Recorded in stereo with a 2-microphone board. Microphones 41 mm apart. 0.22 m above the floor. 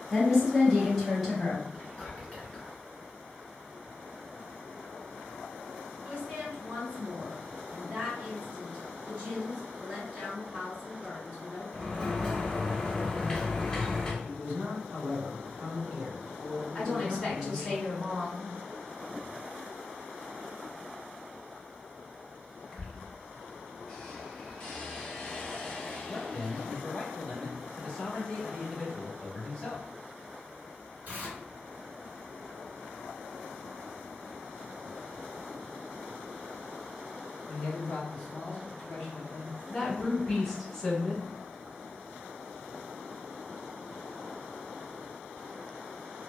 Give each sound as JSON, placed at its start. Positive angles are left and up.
{"t": 0.1, "sound": "a woman speaking", "side_deg": -5, "distance_m": 1.2}
{"t": 1.7, "sound": "whispering", "side_deg": 25, "distance_m": 1.8}
{"t": 6.0, "sound": "a woman speaking", "side_deg": -30, "distance_m": 1.8}
{"t": 11.7, "sound": "a sliding door", "side_deg": 15, "distance_m": 0.9}
{"t": 14.2, "sound": "a man speaking", "side_deg": -45, "distance_m": 1.4}
{"t": 16.8, "sound": "a woman speaking", "side_deg": -10, "distance_m": 1.3}
{"t": 22.7, "sound": "a squeak", "side_deg": 20, "distance_m": 0.7}
{"t": 26.1, "sound": "a man speaking", "side_deg": 15, "distance_m": 1.0}
{"t": 31.1, "sound": "tearing paper", "side_deg": -40, "distance_m": 1.5}
{"t": 37.5, "sound": "a man speaking", "side_deg": 15, "distance_m": 1.6}
{"t": 39.7, "sound": "a woman speaking", "side_deg": 10, "distance_m": 1.0}